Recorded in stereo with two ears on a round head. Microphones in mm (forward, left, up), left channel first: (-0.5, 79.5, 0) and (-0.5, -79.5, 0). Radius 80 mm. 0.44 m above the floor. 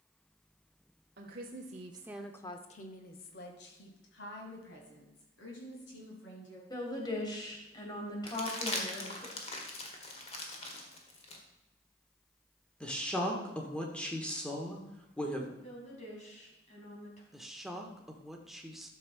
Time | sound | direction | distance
1.2 | a woman speaking | 60° right (ahead or behind) | 1.4 m
6.7 | a woman speaking | 25° left (ahead or behind) | 2.5 m
8.3 | crumpling | 35° left (ahead or behind) | 1.7 m
12.8 | a woman speaking | 5° left (ahead or behind) | 1.4 m
15.6 | a woman speaking | 40° left (ahead or behind) | 3.5 m
17.3 | a woman speaking | centre (ahead or behind) | 1.1 m